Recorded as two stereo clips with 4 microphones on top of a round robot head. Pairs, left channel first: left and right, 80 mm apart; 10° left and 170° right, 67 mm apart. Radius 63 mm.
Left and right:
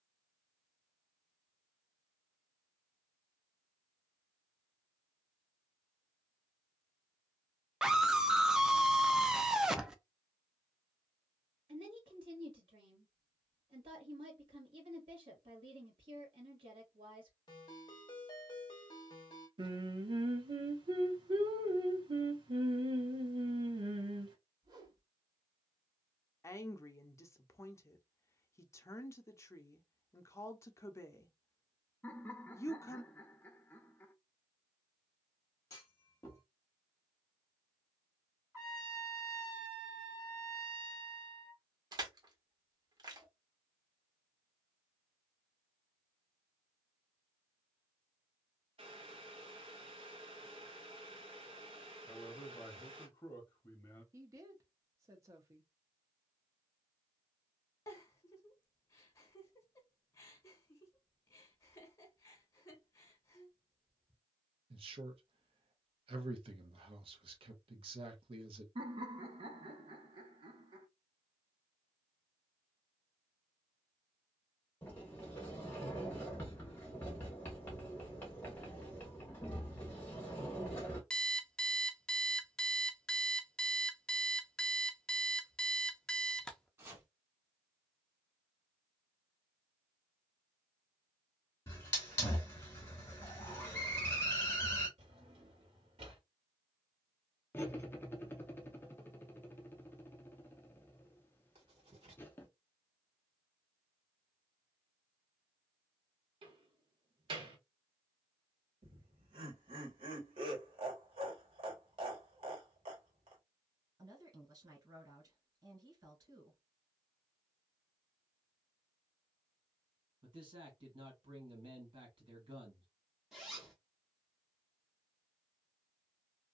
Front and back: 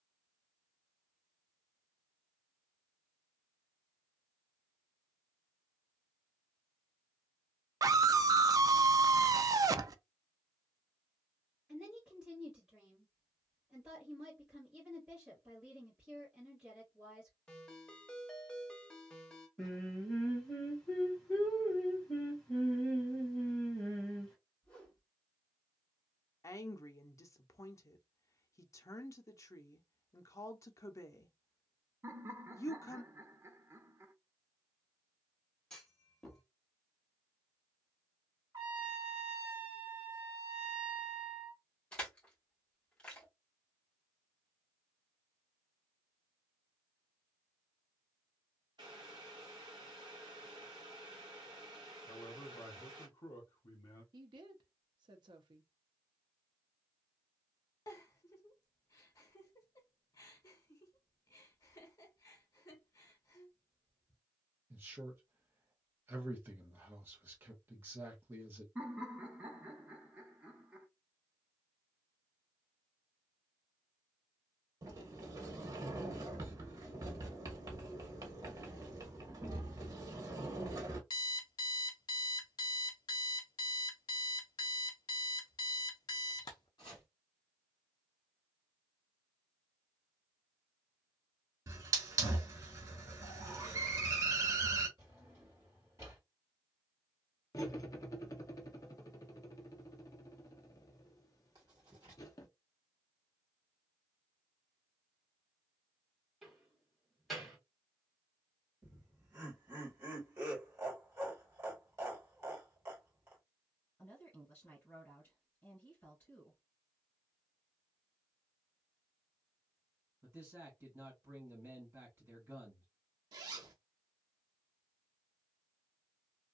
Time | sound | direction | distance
7.8 | a scream | 170° right | 0.5 m
11.7 | a woman speaking | 90° right | 1.5 m
17.5 | a ringtone | 80° left | 0.8 m
19.6 | singing | 70° right | 1.0 m
24.6 | a whoosh | 60° right | 1.4 m
26.4 | a woman speaking | 45° left | 0.7 m
32.0 | laughter | 155° left | 0.8 m
35.7 | a clunk | 80° left | 1.0 m
38.5 | a trumpet | 150° right | 1.3 m
41.9 | crushing | 65° right | 1.2 m
48.8 | boiling | 125° right | 0.7 m
52.1 | a man speaking | 30° left | 0.8 m
54.1 | a woman speaking | 145° right | 0.7 m
57.9 | a giggle | 45° left | 0.8 m
64.7 | a man speaking | 105° right | 0.9 m
68.8 | laughter | 95° right | 1.3 m
74.8 | a sliding door | 160° left | 1.0 m
81.1 | an alarm clock | 10° left | 0.6 m
86.8 | chopping | 35° right | 1.4 m
91.7 | a hiss | 155° left | 1.4 m
95.0 | a drawer | 105° right | 1.6 m
97.5 | cutlery clinking | 35° left | 0.5 m
101.5 | writing | 125° right | 1.2 m
106.4 | a door slam | 80° right | 1.3 m
108.8 | laughter | 110° right | 1.6 m
114.0 | a woman speaking | 50° right | 1.7 m
120.2 | a man speaking | 110° right | 1.8 m
123.3 | a zipper | 175° right | 0.8 m